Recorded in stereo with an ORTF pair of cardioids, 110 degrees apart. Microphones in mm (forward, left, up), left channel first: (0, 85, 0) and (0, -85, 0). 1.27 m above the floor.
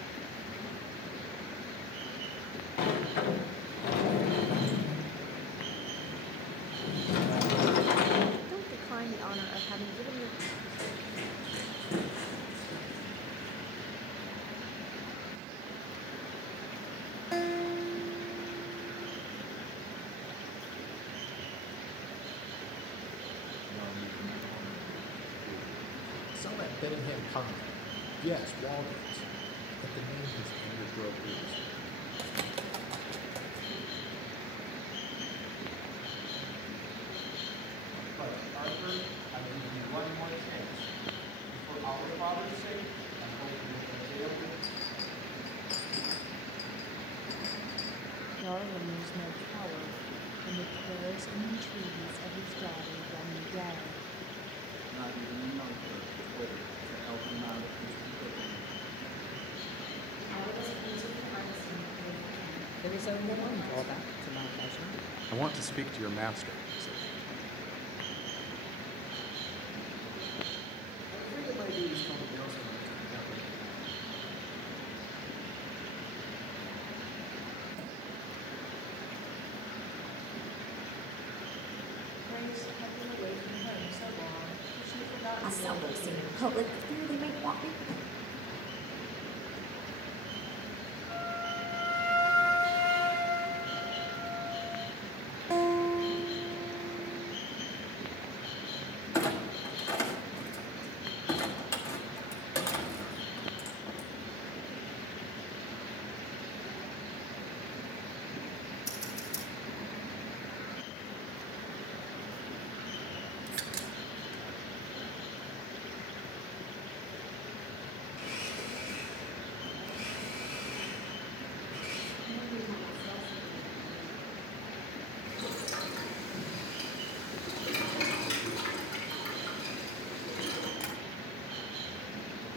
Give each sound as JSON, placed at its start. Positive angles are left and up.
{"t": 2.8, "sound": "a sliding door", "azimuth_deg": 70, "distance_m": 0.9}
{"t": 8.5, "sound": "a woman speaking", "azimuth_deg": -15, "distance_m": 0.5}
{"t": 10.4, "sound": "running footsteps", "azimuth_deg": 40, "distance_m": 5.0}
{"t": 17.3, "sound": "a guitar", "azimuth_deg": 0, "distance_m": 1.2}
{"t": 23.7, "sound": "a man speaking", "azimuth_deg": -40, "distance_m": 1.9}
{"t": 26.4, "sound": "a man speaking", "azimuth_deg": 30, "distance_m": 1.0}
{"t": 32.2, "sound": "a bird", "azimuth_deg": -35, "distance_m": 1.0}
{"t": 38.2, "sound": "a woman speaking", "azimuth_deg": -20, "distance_m": 3.0}
{"t": 44.6, "sound": "a clink", "azimuth_deg": 40, "distance_m": 0.7}
{"t": 48.4, "sound": "a woman speaking", "azimuth_deg": 0, "distance_m": 0.9}
{"t": 54.9, "sound": "a man speaking", "azimuth_deg": -15, "distance_m": 1.9}
{"t": 60.2, "sound": "a woman speaking", "azimuth_deg": 60, "distance_m": 4.5}
{"t": 62.8, "sound": "a man speaking", "azimuth_deg": 35, "distance_m": 0.7}
{"t": 65.3, "sound": "a man speaking", "azimuth_deg": 0, "distance_m": 0.5}
{"t": 71.1, "sound": "a man speaking", "azimuth_deg": -5, "distance_m": 3.0}
{"t": 77.8, "sound": "footsteps", "azimuth_deg": 40, "distance_m": 5.0}
{"t": 82.2, "sound": "a woman speaking", "azimuth_deg": 20, "distance_m": 3.0}
{"t": 85.4, "sound": "a woman speaking", "azimuth_deg": -15, "distance_m": 1.7}
{"t": 87.8, "sound": "a drawer", "azimuth_deg": 20, "distance_m": 1.3}
{"t": 91.1, "sound": "a flute", "azimuth_deg": 25, "distance_m": 3.5}
{"t": 95.5, "sound": "a guitar", "azimuth_deg": -15, "distance_m": 1.0}
{"t": 99.1, "sound": "a clunk", "azimuth_deg": 20, "distance_m": 1.6}
{"t": 108.9, "sound": "scissors", "azimuth_deg": 20, "distance_m": 3.5}
{"t": 113.5, "sound": "a crack", "azimuth_deg": -60, "distance_m": 1.2}
{"t": 118.1, "sound": "a blender", "azimuth_deg": 65, "distance_m": 6.0}
{"t": 122.2, "sound": "a woman speaking", "azimuth_deg": 65, "distance_m": 5.0}
{"t": 125.2, "sound": "boiling", "azimuth_deg": 40, "distance_m": 5.5}
{"t": 130.8, "sound": "tapping", "azimuth_deg": 55, "distance_m": 3.0}